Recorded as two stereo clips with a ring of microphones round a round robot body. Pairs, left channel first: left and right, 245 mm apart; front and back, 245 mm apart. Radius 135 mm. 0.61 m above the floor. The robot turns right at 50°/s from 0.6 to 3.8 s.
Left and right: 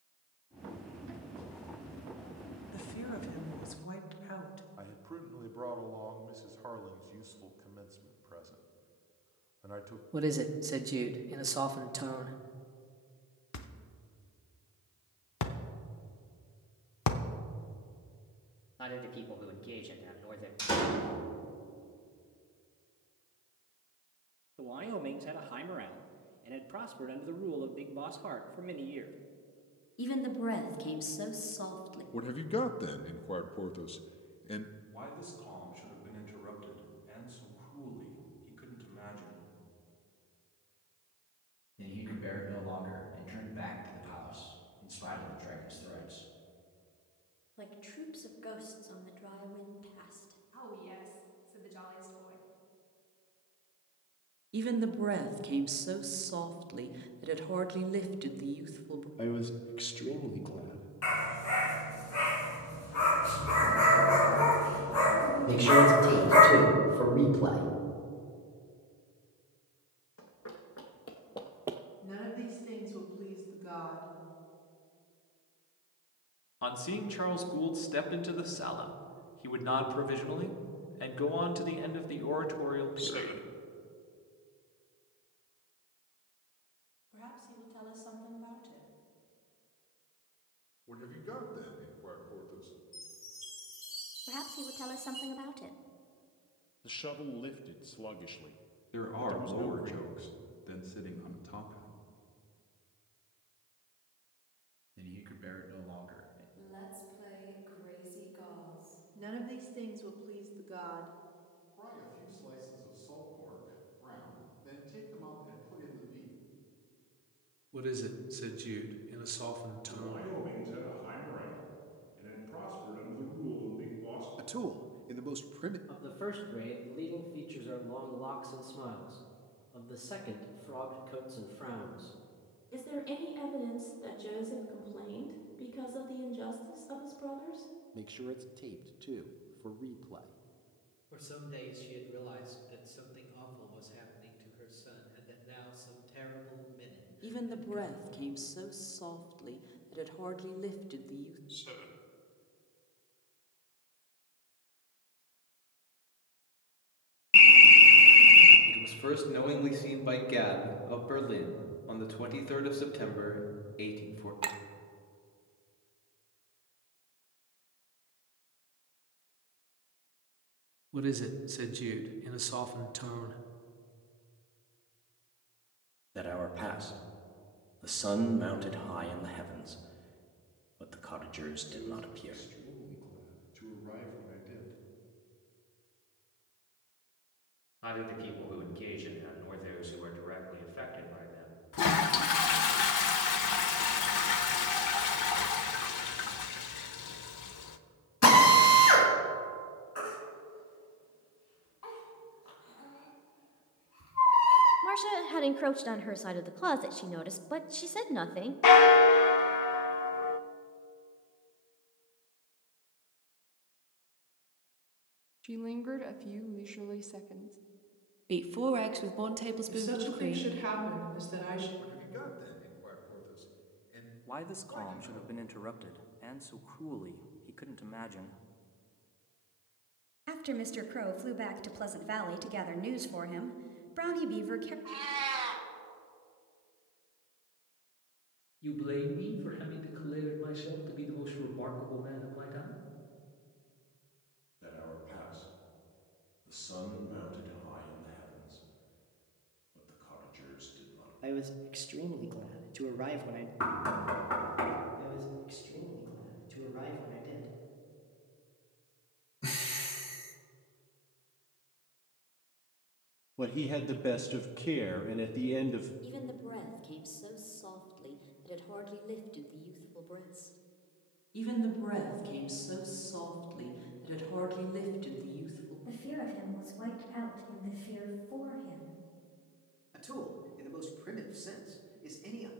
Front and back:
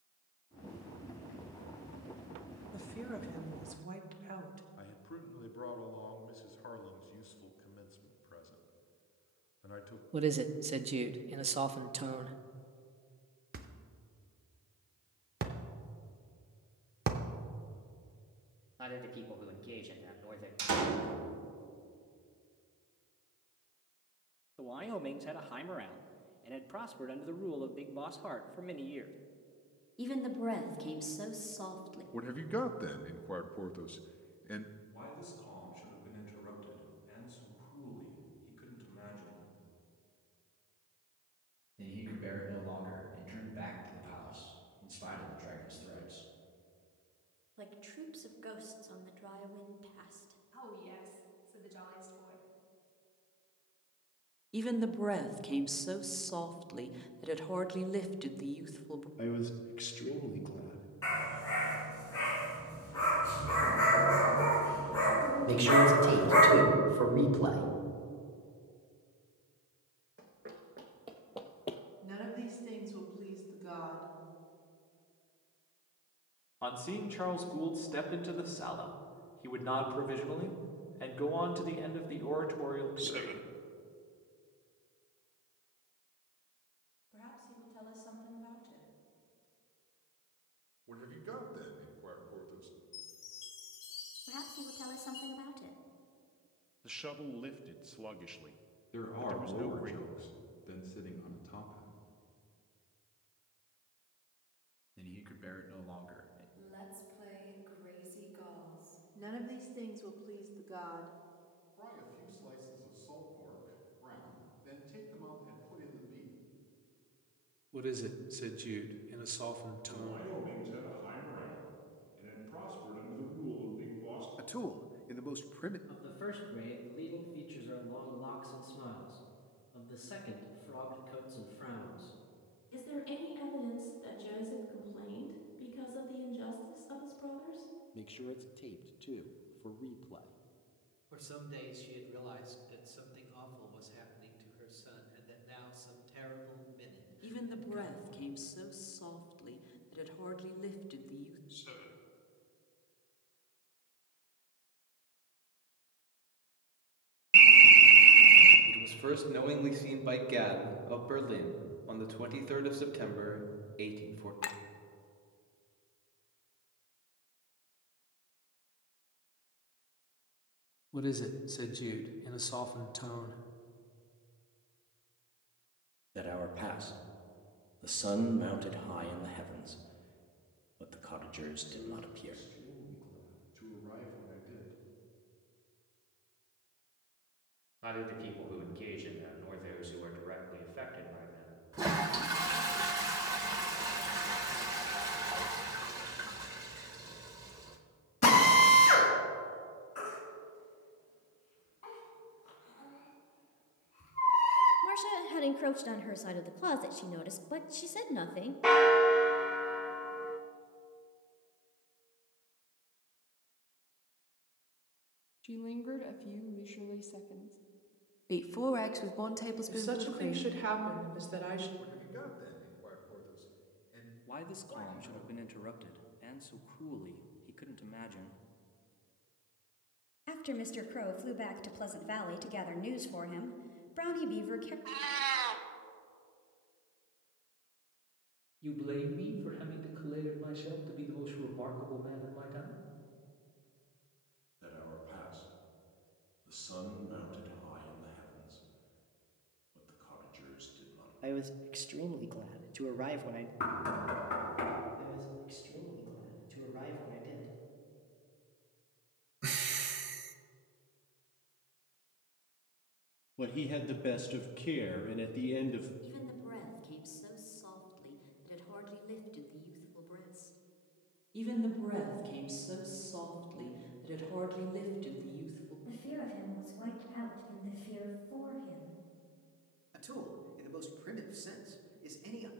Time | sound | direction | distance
2.7 | a woman speaking | 70° left | 1.1 m
4.8 | a man speaking | 15° right | 1.1 m
10.1 | a man speaking | 150° right | 0.6 m
13.5 | a thud | 120° left | 0.6 m
18.8 | a man speaking | 130° left | 1.2 m
20.6 | a door slam | 165° left | 1.7 m
24.6 | a man speaking | 90° right | 0.6 m
30.0 | a woman speaking | 90° left | 1.2 m
32.1 | a man speaking | 75° left | 0.5 m
34.9 | a man speaking | 50° left | 3 m
41.8 | a man speaking | 120° left | 2.5 m
47.6 | a woman speaking | 140° left | 1.3 m
50.5 | a woman speaking | 155° left | 3.5 m
54.5 | a woman speaking | 90° right | 0.8 m
59.2 | a man speaking | 35° left | 1.2 m
61.0 | a dog barking | 80° left | 2.5 m
65.5 | a man speaking | 170° left | 2 m
70.2 | running footsteps | 125° left | 1.6 m
72.0 | a woman speaking | 170° left | 4 m
76.6 | a man speaking | 80° left | 1.1 m
83.0 | a man speaking | 140° left | 0.9 m
87.1 | a woman speaking | 75° left | 3.5 m
90.9 | a man speaking | 165° left | 1.7 m
92.9 | a chime | 50° left | 4.5 m
94.3 | a woman speaking | 5° left | 0.9 m
96.8 | a man speaking | 100° left | 0.6 m
98.9 | a man speaking | 55° left | 1.2 m
105.0 | a man speaking | 90° right | 1.4 m
106.6 | a woman speaking | 165° left | 4 m
109.2 | a woman speaking | 115° right | 1.1 m
111.8 | a man speaking | 165° left | 4.5 m
117.7 | a man speaking | 135° right | 1.1 m
119.9 | a man speaking | 140° right | 4 m
124.4 | a man speaking | 75° right | 0.6 m
125.9 | a man speaking | 20° left | 1.2 m
132.7 | a woman speaking | 15° left | 2 m
137.9 | a man speaking | 40° right | 0.6 m
141.1 | a man speaking | 150° left | 1.7 m
147.2 | a woman speaking | 15° left | 1.0 m
151.5 | a man speaking | 20° left | 2 m
157.3 | an alarm | 130° left | 0.9 m
158.7 | a man speaking | 135° left | 1.1 m
164.4 | a clink | 25° right | 0.6 m
170.9 | a man speaking | 70° right | 0.9 m
176.2 | a man speaking | straight behind | 1.1 m
181.7 | a man speaking | 100° left | 3.5 m
187.8 | a man speaking | 125° left | 2.5 m
191.7 | a toilet flushing | 100° left | 0.5 m
198.2 | a drill | 65° left | 2.5 m
199.9 | a baby crying | 65° left | 2.5 m
204.8 | a woman speaking | 5° left | 0.6 m
208.6 | a bell | 90° left | 0.5 m
215.4 | a woman speaking | 5° right | 0.6 m
218.3 | a woman speaking | 60° right | 0.6 m
219.7 | a woman speaking | 140° right | 1.8 m
221.8 | a man speaking | 75° left | 2.0 m
224.3 | a man speaking | 15° left | 0.7 m
230.3 | a woman speaking | 50° right | 0.8 m
234.8 | a cat meowing | 160° right | 0.8 m
238.6 | a man speaking | 115° left | 1.3 m
244.6 | a man speaking | 145° left | 3.5 m
251.2 | a man speaking | 135° right | 0.8 m
253.6 | knocking | 65° left | 3.5 m
255.0 | a man speaking | 120° left | 4.5 m
259.4 | breathing | 150° left | 0.5 m
263.4 | a man speaking | 20° left | 0.6 m
266.0 | a woman speaking | 20° left | 1.3 m
271.3 | a woman speaking | 110° left | 2.5 m
275.9 | a woman speaking | 70° left | 3.5 m
279.9 | a man speaking | 175° right | 1.5 m